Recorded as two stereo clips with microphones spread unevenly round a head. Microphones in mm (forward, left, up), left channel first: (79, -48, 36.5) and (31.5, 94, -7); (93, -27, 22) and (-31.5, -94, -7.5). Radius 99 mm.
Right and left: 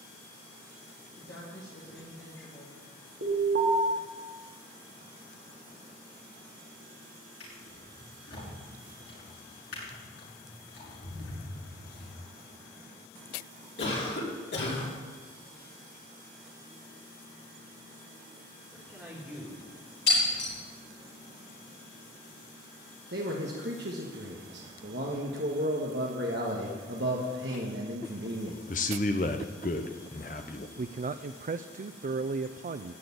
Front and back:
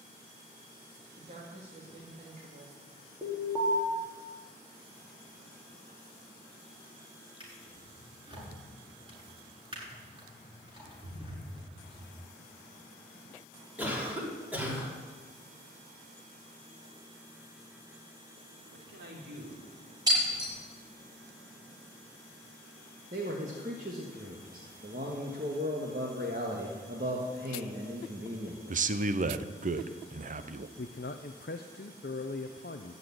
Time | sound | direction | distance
1.2 | a woman speaking | 110° right | 3 m
3.2 | an alarm | 130° left | 3 m
7.4 | a drawer | 95° right | 8.5 m
13.8 | a cough | 70° right | 5 m
18.7 | a man speaking | 155° right | 3.5 m
20.1 | breaking glass | 90° right | 8 m
23.1 | a man speaking | 155° left | 1.5 m
28.7 | a man speaking | 130° right | 0.9 m
30.8 | a man speaking | 65° left | 0.5 m